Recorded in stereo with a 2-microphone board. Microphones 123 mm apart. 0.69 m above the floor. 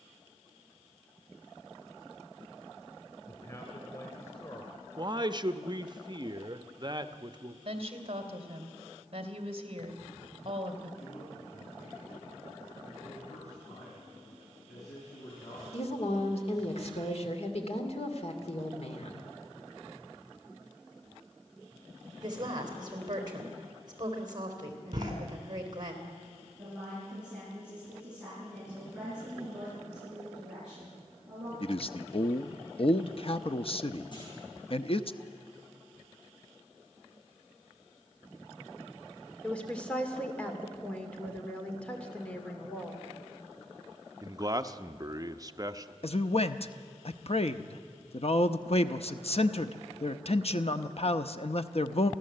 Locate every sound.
3.3 s a man speaking: 35° left (ahead or behind), 2.5 m
5.0 s a man speaking: 35° right (ahead or behind), 0.8 m
7.7 s a woman speaking: 50° right (ahead or behind), 2.5 m
11.0 s a man speaking: 75° left (ahead or behind), 6 m
15.7 s a woman speaking: 60° left (ahead or behind), 2.5 m
22.2 s a woman speaking: 35° right (ahead or behind), 3.5 m
24.9 s a door slam: 35° right (ahead or behind), 3.5 m
26.6 s a woman speaking: 5° right (ahead or behind), 10 m
31.6 s a man speaking: 50° left (ahead or behind), 0.7 m
34.1 s a clunk: 40° left (ahead or behind), 9.5 m
39.4 s a woman speaking: 10° left (ahead or behind), 2.5 m
44.2 s a man speaking: 30° right (ahead or behind), 0.7 m
46.0 s a man speaking: 55° left (ahead or behind), 0.8 m